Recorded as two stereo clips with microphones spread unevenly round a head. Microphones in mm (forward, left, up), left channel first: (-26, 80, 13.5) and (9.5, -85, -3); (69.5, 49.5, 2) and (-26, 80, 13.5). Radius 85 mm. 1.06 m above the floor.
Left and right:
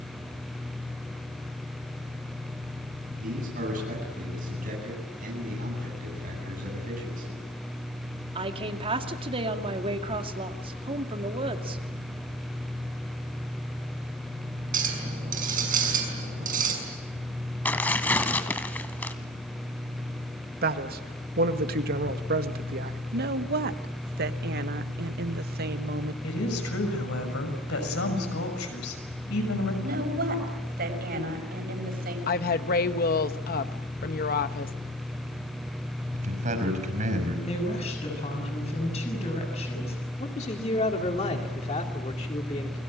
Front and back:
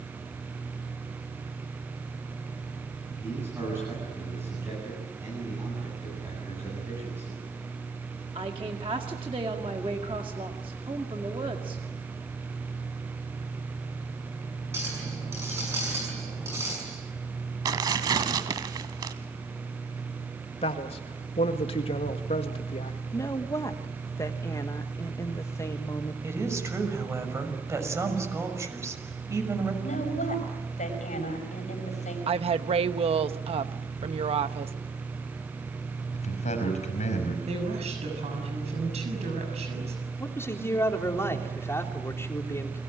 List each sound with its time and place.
3.2 s a man speaking: 120° right, 9 m
8.3 s a woman speaking: 135° right, 2 m
14.7 s a clink: 120° right, 6.5 m
17.6 s tearing paper: 170° left, 1.2 m
20.6 s a man speaking: 50° right, 1.7 m
23.1 s a woman speaking: 80° right, 1.3 m
26.2 s a woman speaking: 100° left, 6 m
29.8 s a woman speaking: 35° right, 6 m
32.3 s a woman speaking: 140° left, 1.3 m
36.1 s a man speaking: 25° right, 5.5 m
37.5 s a woman speaking: 155° left, 6.5 m
40.2 s a man speaking: 45° left, 3.5 m